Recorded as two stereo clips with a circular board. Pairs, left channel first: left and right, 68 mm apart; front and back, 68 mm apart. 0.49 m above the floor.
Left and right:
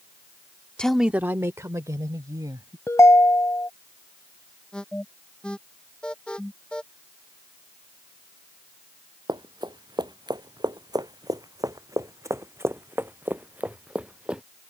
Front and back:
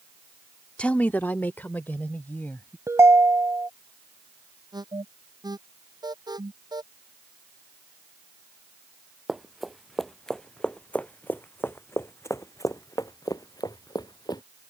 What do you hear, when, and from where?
0.8 s a woman speaking: 40° left; by 2.8 s 65° right
2.9 s a ringtone: 135° left
4.7 s an alarm: 165° left
9.3 s running footsteps: 95° right; by 14.4 s 15° right